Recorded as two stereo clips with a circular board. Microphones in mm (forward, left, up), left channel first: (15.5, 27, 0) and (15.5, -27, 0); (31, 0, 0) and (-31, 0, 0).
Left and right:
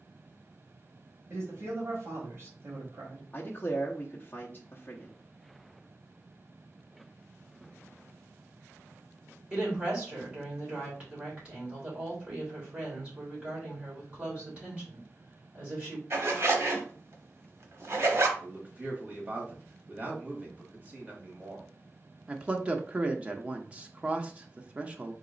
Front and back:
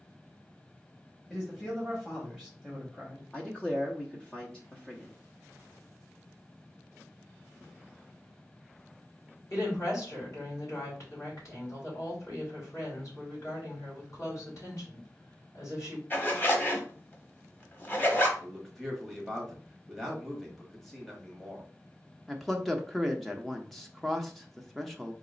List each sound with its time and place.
1.3 s a man speaking: 65° right, 1.4 m
3.3 s a man speaking: 65° left, 0.7 m
9.5 s a woman speaking: 25° right, 3 m
16.1 s a zipper: 55° right, 1.0 m
18.4 s a man speaking: 80° right, 1.3 m
22.3 s a man speaking: 85° right, 0.6 m